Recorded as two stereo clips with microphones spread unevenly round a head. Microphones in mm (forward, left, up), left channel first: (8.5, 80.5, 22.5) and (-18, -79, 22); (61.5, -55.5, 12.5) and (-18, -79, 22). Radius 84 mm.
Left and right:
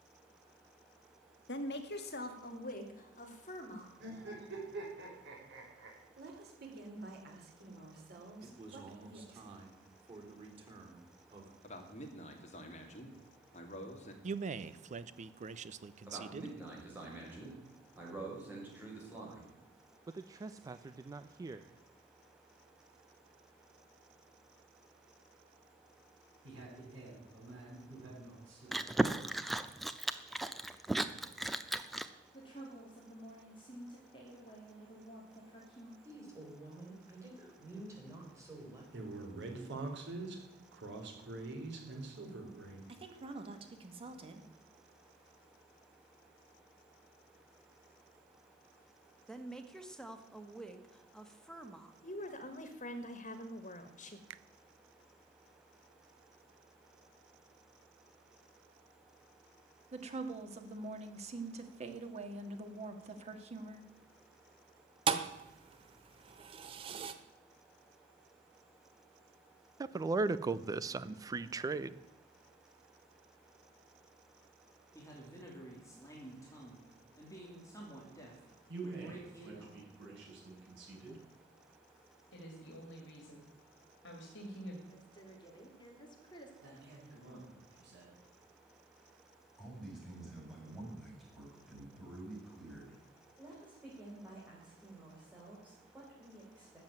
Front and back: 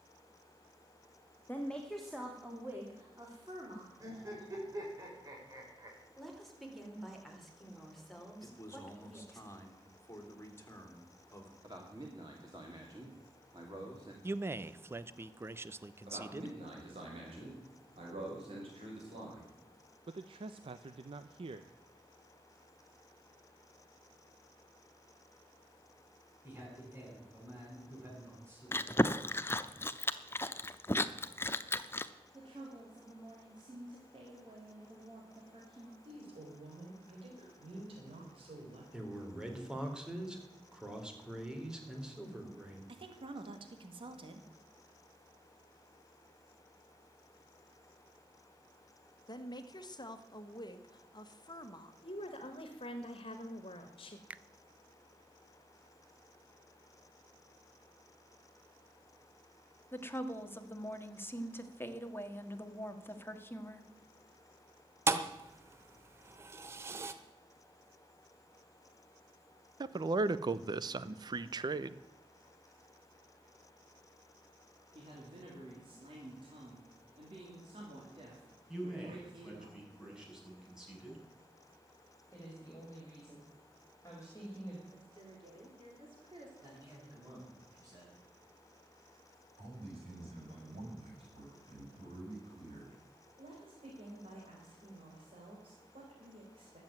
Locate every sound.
1.5 s a woman speaking: 95° left, 1.7 m; by 3.9 s 130° left, 3 m
4.0 s laughter: 115° right, 5.5 m
6.2 s a woman speaking: 70° right, 4 m
8.4 s a man speaking: 40° right, 3.5 m
11.6 s a man speaking: 130° left, 2.5 m
14.2 s a man speaking: 110° right, 0.8 m
16.1 s a man speaking: straight behind, 5.5 m
20.1 s a man speaking: 170° right, 0.6 m
26.4 s a man speaking: 100° right, 8 m
28.7 s chewing: 10° right, 0.5 m
32.3 s a woman speaking: 140° left, 3 m
36.0 s a woman speaking: 170° right, 4 m
38.9 s a man speaking: 85° right, 3.5 m
42.9 s a woman speaking: 155° right, 1.8 m
49.3 s a woman speaking: 5° right, 1.4 m
52.0 s a woman speaking: 35° left, 1.5 m
54.3 s a finger snap: 85° right, 0.5 m
59.9 s a woman speaking: 45° right, 1.6 m
65.1 s a thud: 140° right, 0.9 m
69.8 s a man speaking: 160° right, 0.6 m
74.9 s a man speaking: 150° left, 3 m
78.7 s a man speaking: 80° right, 7 m
82.3 s a woman speaking: 85° left, 2.5 m
84.9 s a woman speaking: 145° left, 3 m
86.6 s a man speaking: 120° right, 6 m
89.6 s a man speaking: 170° left, 7.5 m
93.4 s a woman speaking: straight behind, 4 m